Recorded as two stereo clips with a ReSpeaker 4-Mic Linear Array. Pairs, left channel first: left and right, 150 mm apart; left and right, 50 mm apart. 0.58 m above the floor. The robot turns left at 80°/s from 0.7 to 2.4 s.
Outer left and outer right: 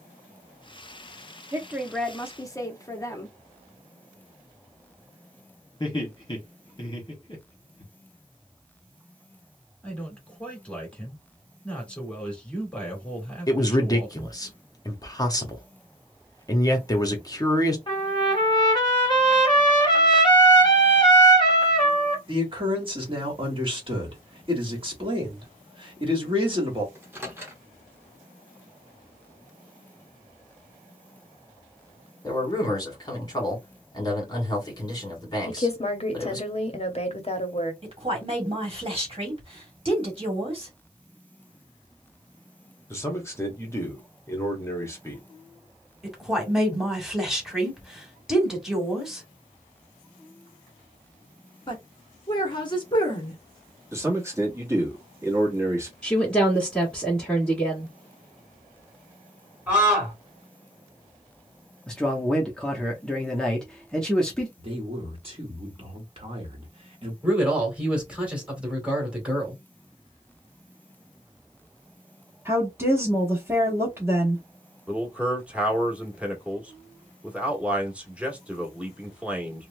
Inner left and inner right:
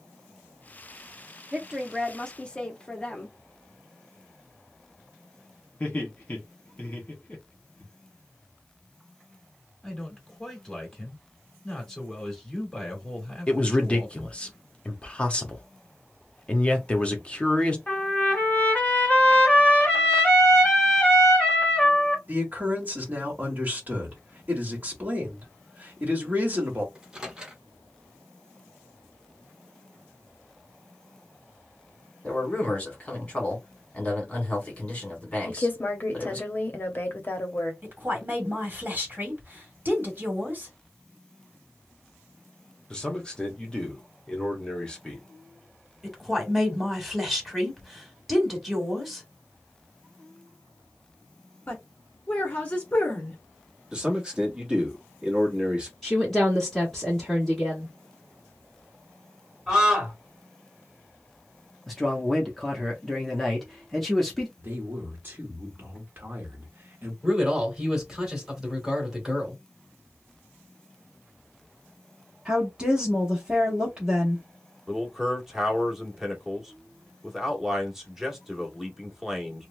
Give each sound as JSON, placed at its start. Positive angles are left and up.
{"t": 1.5, "sound": "a woman speaking", "azimuth_deg": -145, "distance_m": 0.7}
{"t": 5.8, "sound": "laughter", "side_deg": 30, "distance_m": 1.5}
{"t": 9.8, "sound": "a man speaking", "side_deg": 5, "distance_m": 1.7}
{"t": 13.5, "sound": "a man speaking", "side_deg": 25, "distance_m": 0.8}
{"t": 17.9, "sound": "a trumpet", "side_deg": 30, "distance_m": 1.5}
{"t": 22.3, "sound": "a man speaking", "side_deg": -35, "distance_m": 1.4}
{"t": 26.9, "sound": "a microwave", "side_deg": -15, "distance_m": 1.0}
{"t": 32.2, "sound": "a man speaking", "side_deg": 25, "distance_m": 1.8}
{"t": 35.5, "sound": "a woman speaking", "side_deg": 40, "distance_m": 0.8}
{"t": 37.8, "sound": "a woman speaking", "side_deg": -40, "distance_m": 1.7}
{"t": 42.9, "sound": "a man speaking", "side_deg": 20, "distance_m": 1.1}
{"t": 46.0, "sound": "a woman speaking", "side_deg": -5, "distance_m": 1.3}
{"t": 51.7, "sound": "a woman speaking", "side_deg": 30, "distance_m": 0.9}
{"t": 53.9, "sound": "a man speaking", "side_deg": -15, "distance_m": 1.2}
{"t": 56.0, "sound": "a woman speaking", "side_deg": 5, "distance_m": 1.4}
{"t": 59.7, "sound": "a scream", "side_deg": -10, "distance_m": 1.9}
{"t": 61.9, "sound": "a man speaking", "side_deg": 5, "distance_m": 0.7}
{"t": 64.6, "sound": "a man speaking", "side_deg": -35, "distance_m": 1.2}
{"t": 67.2, "sound": "a man speaking", "side_deg": -5, "distance_m": 1.7}
{"t": 72.5, "sound": "a woman speaking", "side_deg": -15, "distance_m": 0.9}
{"t": 74.9, "sound": "a man speaking", "side_deg": -5, "distance_m": 1.0}